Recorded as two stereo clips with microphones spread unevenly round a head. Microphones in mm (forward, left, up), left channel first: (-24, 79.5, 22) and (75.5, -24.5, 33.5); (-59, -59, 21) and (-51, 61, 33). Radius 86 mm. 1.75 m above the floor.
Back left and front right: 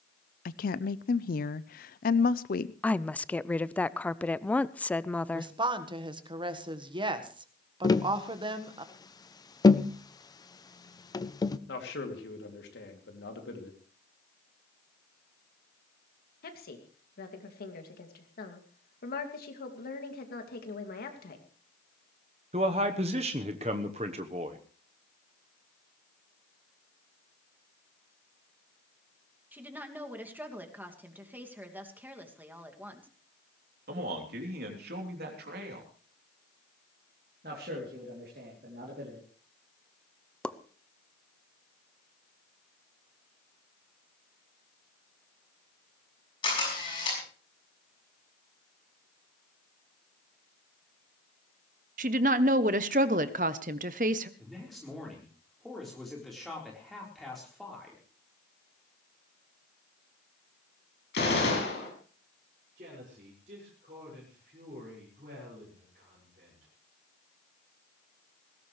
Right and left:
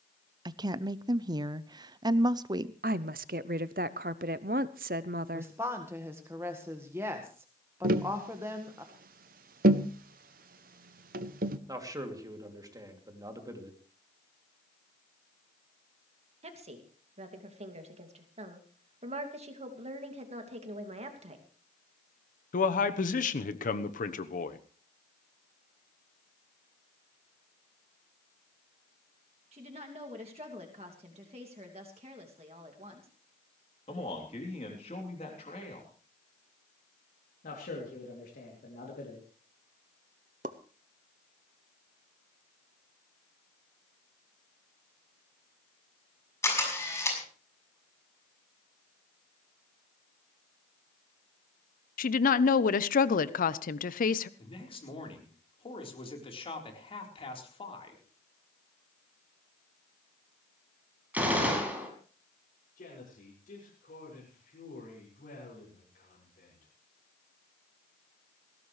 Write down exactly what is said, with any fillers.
I can't make them here, and must wait. I must get rid of that carpet at once, said Mother. Respond to his caresses, yes, but offer them. A- Now surely he would understand, but not a bit of it. Hepsy, rubbing her fingers against her thumb, remarked that she hoped learning had not taken away my appetite. To a high position had come the printer boy. She did not know what a struggle it cost him to face her thus carelessly all at once. Come on, Kitty, and show me that trail. Now surely he would understand, but not a bit of it. She did not know what a struggle it cost him to face her. The next morning, Horace was at the shop at half past five. Jealousy, discordant fury dwell in the convent.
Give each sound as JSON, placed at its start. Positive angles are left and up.
{"t": 0.5, "sound": "a woman speaking", "azimuth_deg": 130, "distance_m": 0.6}
{"t": 2.8, "sound": "a woman speaking", "azimuth_deg": 50, "distance_m": 0.6}
{"t": 5.3, "sound": "a woman speaking", "azimuth_deg": 10, "distance_m": 1.6}
{"t": 7.8, "sound": "tapping", "azimuth_deg": 70, "distance_m": 0.7}
{"t": 11.7, "sound": "a man speaking", "azimuth_deg": 145, "distance_m": 3.0}
{"t": 16.4, "sound": "a woman speaking", "azimuth_deg": 120, "distance_m": 2.5}
{"t": 22.5, "sound": "a man speaking", "azimuth_deg": -100, "distance_m": 1.1}
{"t": 29.5, "sound": "a woman speaking", "azimuth_deg": 30, "distance_m": 2.5}
{"t": 33.9, "sound": "a man speaking", "azimuth_deg": -40, "distance_m": 3.5}
{"t": 37.4, "sound": "a man speaking", "azimuth_deg": -85, "distance_m": 3.0}
{"t": 40.4, "sound": "a pop", "azimuth_deg": 50, "distance_m": 0.7}
{"t": 46.4, "sound": "a camera shutter", "azimuth_deg": -160, "distance_m": 6.5}
{"t": 52.0, "sound": "a woman speaking", "azimuth_deg": -90, "distance_m": 0.7}
{"t": 54.4, "sound": "a man speaking", "azimuth_deg": -135, "distance_m": 4.0}
{"t": 61.1, "sound": "a gunshot", "azimuth_deg": 165, "distance_m": 6.5}
{"t": 62.8, "sound": "a man speaking", "azimuth_deg": -95, "distance_m": 6.5}